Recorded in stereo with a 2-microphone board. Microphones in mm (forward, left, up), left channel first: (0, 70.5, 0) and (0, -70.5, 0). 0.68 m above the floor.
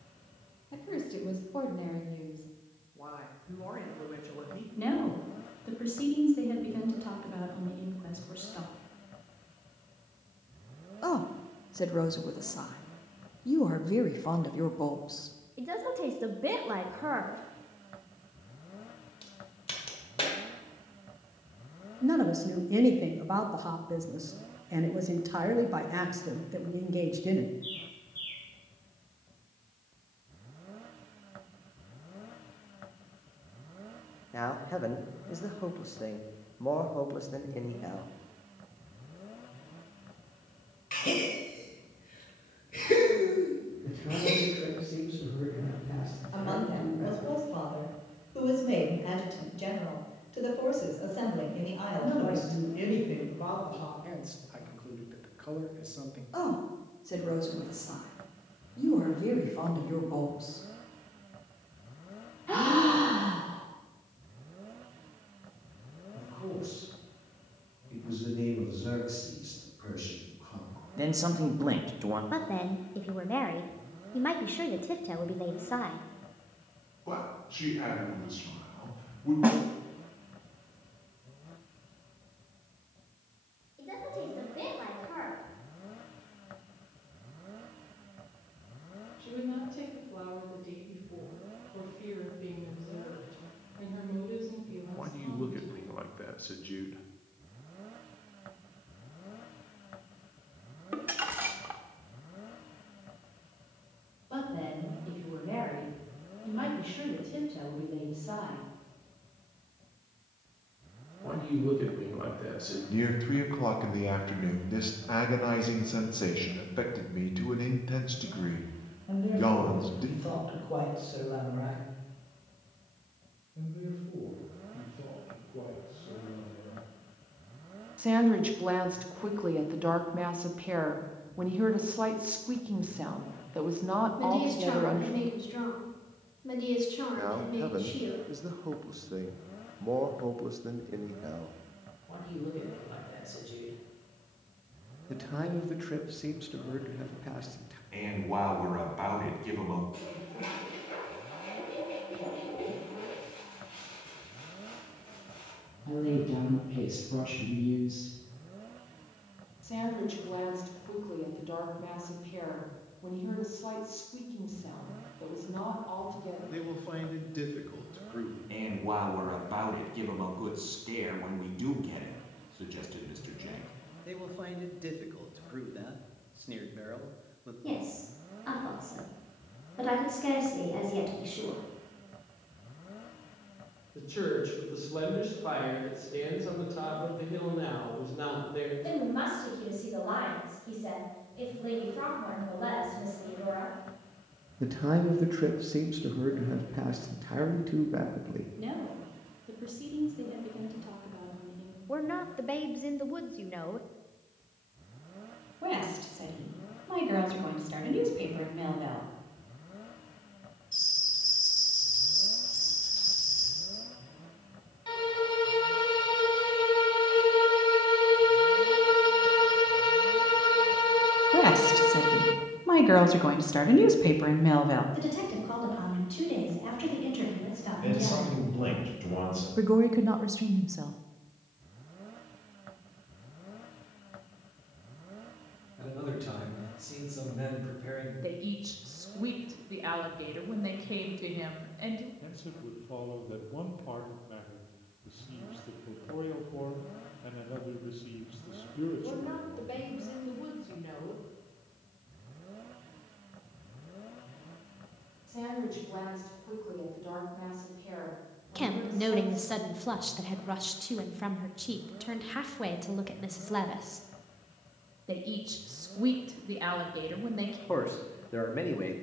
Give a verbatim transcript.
At first, it was ordinary news. Why? Who are you, Eventually? No, the proceedings they had begun to talk about on the inquest were stopped. Oh, said Rosa with a sigh. You are very fond of your bulbs. It doesn't taste a bit like her. None of us knew anything about the hop business, and it was entirely by accident that we engaged in it. Now, heaven is the hopeless thing, more hopeless than any hell. The traveling trick seems to hurt in the past. Among them was Will's father, who was made adjutant general to the forces assembling in the Isle None of White. us knew anything about the hop. Hence, I concluded that the color is something. Oh, said Rosa with a sigh. You are very fond of your bulbs. Of course. It was the name of Xerxes, the Persian conqueror. Then something blinked, Dorn. But then, if you were married, you might be sure your tiptoe would be laid aside. But, she added with a smile, we will... It doesn't taste a bit like her. She would not take the flower the day before, for fear of being observed, and her motives and feelings... Why do you look at me like that, said Jude. But then, if you were married, you might be sure your tiptoe would be laid aside. Why do you look at me like that, said Near three o'clock in the afternoon, this agonizing sensation affected me to an intense degree. And therefore Yawns he thought to quiet Sir Lamorak. And therefore he thought to quiet Sir Lamorak. Sandridge glanced quickly at the dark mass of pear when he heard a slight squeaking sound that was not Medea's altogether charm had made him strong. Medea's charm now, had made heaven shield. Is the hopeless thing, more hopeless than any hell. Why do you look at me like that, said Jude. The time of the trip seems to her to have passed. And while we're about it, give him a... I laid down a paste brush to use. Sandridge glanced quickly at the dark mass of pear when he heard a slight squeaking sound that was not altogether... They will find it difficult to prove. And while we're about it, give him a good scare when we do get him, suggested Mister Jenk. They will find it difficult to prove that, sneered Beryl. With... Yes, I thought so. But I could scarcely as yet be sure. The church, with the slender spire that stands on the top of the hill now, was not there. Then we must take you to see the lions, he said, if Lady Throckmorton will let us, Miss Theodora. The time of the trip seems to her to have passed entirely too rapidly. No, the proceedings they had begun to talk about on the inquest. We're not the babes in the woods, you know. Rest, said he. My girls are going to start a newspaper in Melville. Rest, said he. My girls are going to start a newspaper in Melville. The detective called upon him two days after the interview at Scotland Yard. Then something blinked, Dwanson. Grigori could not restrain himself. At another time, I'd seen some men preparing... They each squeaked the alligator when they came to him, and... Hence it would follow that one part of matter receives the corporeal form, and another receives the spiritual form. We're not the babes in the woods, you know. Sandridge glanced quickly at the dark mass of pear. Kemp, noting the sudden flush that had rushed to and from her cheek, turned halfway to look at Missus Levis. They each squeaked the alligator when they... Of course, there are many ways.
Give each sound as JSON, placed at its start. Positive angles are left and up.
{"t": 0.7, "sound": "a woman speaking", "side_deg": 35, "distance_m": 1.1}
{"t": 3.0, "sound": "a man speaking", "side_deg": 20, "distance_m": 1.2}
{"t": 4.8, "sound": "a woman speaking", "side_deg": 15, "distance_m": 1.5}
{"t": 11.0, "sound": "a woman speaking", "side_deg": 25, "distance_m": 0.5}
{"t": 15.6, "sound": "a woman speaking", "side_deg": -20, "distance_m": 0.6}
{"t": 19.2, "sound": "a crack", "side_deg": 40, "distance_m": 1.2}
{"t": 22.0, "sound": "a woman speaking", "side_deg": -25, "distance_m": 0.7}
{"t": 27.6, "sound": "a bird", "side_deg": 15, "distance_m": 1.3}
{"t": 34.3, "sound": "a man speaking", "side_deg": 20, "distance_m": 0.7}
{"t": 40.9, "sound": "a gasp", "side_deg": 85, "distance_m": 1.3}
{"t": 43.8, "sound": "a man speaking", "side_deg": 35, "distance_m": 2.0}
{"t": 46.3, "sound": "a woman speaking", "side_deg": 50, "distance_m": 2.0}
{"t": 52.0, "sound": "a woman speaking", "side_deg": 65, "distance_m": 2.0}
{"t": 54.0, "sound": "a man speaking", "side_deg": -5, "distance_m": 1.1}
{"t": 56.3, "sound": "a woman speaking", "side_deg": 25, "distance_m": 1.7}
{"t": 62.5, "sound": "a gasp", "side_deg": 10, "distance_m": 2.0}
{"t": 66.1, "sound": "a man speaking", "side_deg": 25, "distance_m": 3.5}
{"t": 71.0, "sound": "a man speaking", "side_deg": -25, "distance_m": 0.7}
{"t": 72.3, "sound": "a woman speaking", "side_deg": 15, "distance_m": 0.6}
{"t": 77.1, "sound": "a man speaking", "side_deg": 30, "distance_m": 2.5}
{"t": 79.4, "sound": "a snare drum", "side_deg": -10, "distance_m": 0.7}
{"t": 83.8, "sound": "a woman speaking", "side_deg": 20, "distance_m": 2.5}
{"t": 89.2, "sound": "a woman speaking", "side_deg": 65, "distance_m": 2.5}
{"t": 95.0, "sound": "a man speaking", "side_deg": 10, "distance_m": 0.7}
{"t": 100.9, "sound": "crumpling", "side_deg": -15, "distance_m": 0.6}
{"t": 104.3, "sound": "a woman speaking", "side_deg": 45, "distance_m": 3.0}
{"t": 111.2, "sound": "a man speaking", "side_deg": 10, "distance_m": 1.8}
{"t": 112.9, "sound": "a man speaking", "side_deg": 30, "distance_m": 0.9}
{"t": 119.1, "sound": "a man speaking", "side_deg": 35, "distance_m": 3.0}
{"t": 123.5, "sound": "a man speaking", "side_deg": 65, "distance_m": 2.0}
{"t": 128.0, "sound": "a woman speaking", "side_deg": -10, "distance_m": 0.8}
{"t": 134.2, "sound": "a woman speaking", "side_deg": 30, "distance_m": 1.6}
{"t": 137.2, "sound": "a man speaking", "side_deg": -25, "distance_m": 0.5}
{"t": 142.1, "sound": "a man speaking", "side_deg": 50, "distance_m": 3.0}
{"t": 145.1, "sound": "a man speaking", "side_deg": 0, "distance_m": 0.9}
{"t": 147.9, "sound": "a man speaking", "side_deg": -5, "distance_m": 2.5}
{"t": 149.9, "sound": "dishes clattering", "side_deg": 40, "distance_m": 2.5}
{"t": 155.8, "sound": "a woman speaking", "side_deg": 80, "distance_m": 4.5}
{"t": 159.6, "sound": "a woman speaking", "side_deg": 45, "distance_m": 1.4}
{"t": 166.5, "sound": "a man speaking", "side_deg": 10, "distance_m": 1.0}
{"t": 168.5, "sound": "a man speaking", "side_deg": -40, "distance_m": 1.2}
{"t": 174.1, "sound": "a man speaking", "side_deg": -15, "distance_m": 0.9}
{"t": 177.6, "sound": "a woman speaking", "side_deg": 5, "distance_m": 2.0}
{"t": 183.9, "sound": "a woman speaking", "side_deg": 20, "distance_m": 2.5}
{"t": 188.8, "sound": "a woman speaking", "side_deg": 30, "distance_m": 3.5}
{"t": 194.6, "sound": "a man speaking", "side_deg": -25, "distance_m": 0.5}
{"t": 198.6, "sound": "a woman speaking", "side_deg": -35, "distance_m": 0.9}
{"t": 201.9, "sound": "a woman speaking", "side_deg": 10, "distance_m": 0.5}
{"t": 205.6, "sound": "a woman speaking", "side_deg": -40, "distance_m": 1.6}
{"t": 210.7, "sound": "a bell", "side_deg": 80, "distance_m": 4.0}
{"t": 214.9, "sound": "a violin", "side_deg": 35, "distance_m": 0.6}
{"t": 221.3, "sound": "a woman speaking", "side_deg": 30, "distance_m": 0.7}
{"t": 224.9, "sound": "a woman speaking", "side_deg": 45, "distance_m": 2.5}
{"t": 227.8, "sound": "a man speaking", "side_deg": 60, "distance_m": 2.5}
{"t": 229.6, "sound": "a woman speaking", "side_deg": -20, "distance_m": 0.5}
{"t": 235.8, "sound": "a man speaking", "side_deg": 10, "distance_m": 2.0}
{"t": 238.2, "sound": "a woman speaking", "side_deg": -25, "distance_m": 0.9}
{"t": 242.2, "sound": "a man speaking", "side_deg": 45, "distance_m": 0.9}
{"t": 249.0, "sound": "a woman speaking", "side_deg": 45, "distance_m": 1.6}
{"t": 255.3, "sound": "a woman speaking", "side_deg": 30, "distance_m": 3.5}
{"t": 258.6, "sound": "a woman speaking", "side_deg": 0, "distance_m": 0.6}
{"t": 265.1, "sound": "a woman speaking", "side_deg": -25, "distance_m": 0.7}
{"t": 267.7, "sound": "a man speaking", "side_deg": 15, "distance_m": 0.8}